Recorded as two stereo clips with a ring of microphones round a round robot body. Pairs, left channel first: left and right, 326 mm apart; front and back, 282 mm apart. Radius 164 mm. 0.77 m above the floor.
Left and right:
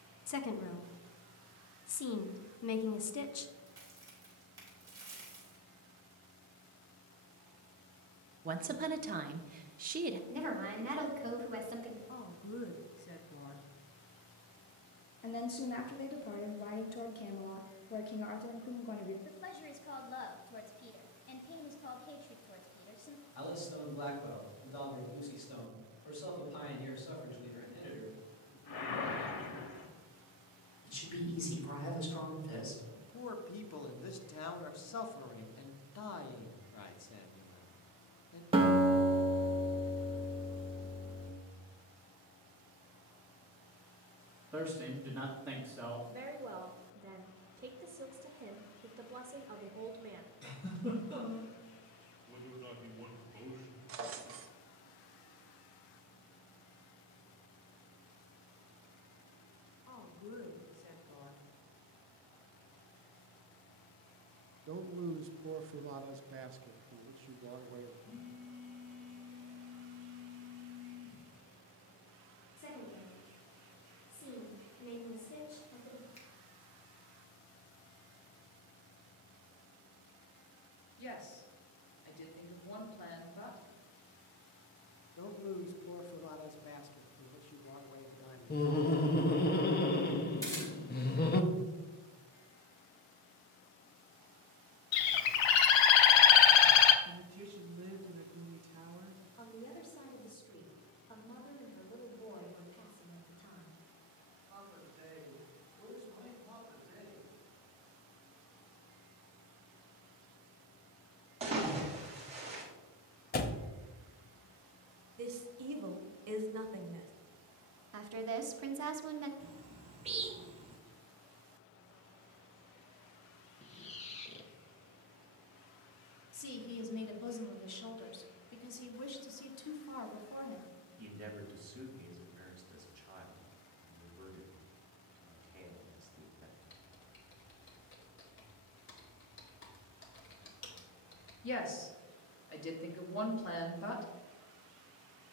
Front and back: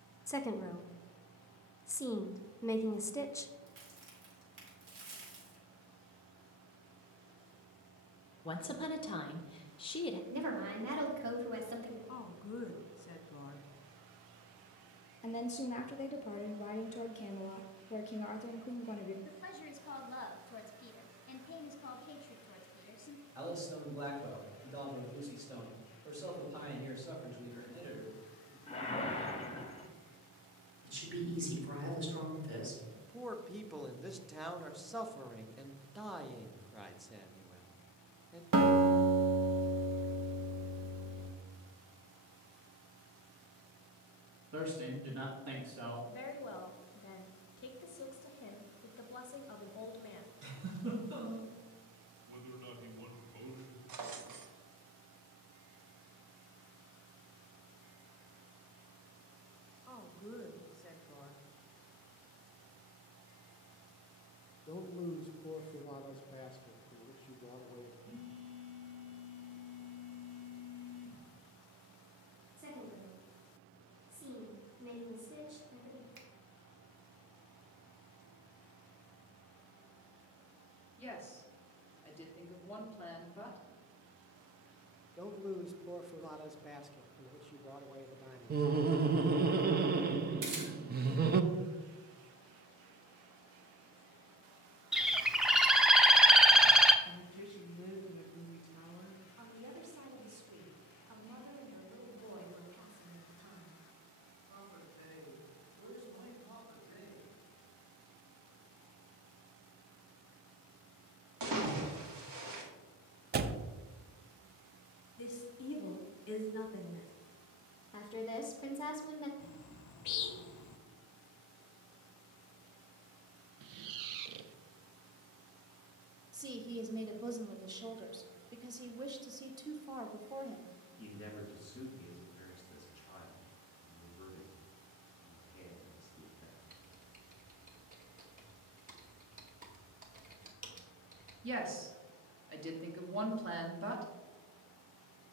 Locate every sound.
0.3 s a woman speaking: 75° left, 0.6 m
3.7 s a crack: 170° right, 2.5 m
8.4 s a woman speaking: 55° right, 0.5 m
10.3 s a woman speaking: 155° right, 1.6 m
12.1 s a woman speaking: 35° left, 0.8 m
15.2 s a woman speaking: 50° left, 0.6 m
19.2 s a woman speaking: 40° left, 0.8 m
23.4 s a man speaking: 100° left, 3 m
28.7 s a whoosh: 70° left, 1.0 m
30.8 s a woman speaking: 130° left, 2.5 m
33.0 s a man speaking: 90° left, 0.8 m
38.5 s a guitar: 160° right, 0.9 m
44.5 s a man speaking: 175° right, 1.7 m
46.1 s a woman speaking: 35° right, 0.6 m
50.4 s a giggle: 165° left, 3.5 m
52.3 s a man speaking: 170° right, 1.4 m
53.9 s a drawer: 145° right, 0.7 m
59.9 s a woman speaking: 90° left, 1.3 m
64.7 s a man speaking: 65° right, 0.5 m
68.0 s a phone buzzing: straight behind, 3.5 m
72.6 s a woman speaking: 130° left, 2.5 m
76.2 s a finger snap: 160° left, 1.6 m
81.0 s a woman speaking: 80° left, 2.5 m
85.2 s a man speaking: 90° left, 0.7 m
88.5 s laughter: 140° left, 0.6 m
90.4 s a camera shutter: 170° left, 2.5 m
94.9 s a bird: 90° left, 0.6 m
97.0 s a woman speaking: 110° right, 0.8 m
99.4 s a woman speaking: 165° left, 1.9 m
104.5 s a man speaking: straight behind, 3.5 m
111.4 s a splash: 160° right, 1.6 m
113.3 s a door slam: 140° left, 0.5 m
115.2 s a woman speaking: 55° right, 0.9 m
117.9 s a woman speaking: 70° right, 0.7 m
119.4 s a bird: 20° right, 0.5 m
123.6 s a squeak: 160° left, 0.5 m
126.3 s a woman speaking: 105° left, 1.1 m
131.0 s a man speaking: 50° right, 1.2 m
136.6 s typing on a keyboard: 130° left, 1.2 m
141.4 s a woman speaking: 140° left, 1.5 m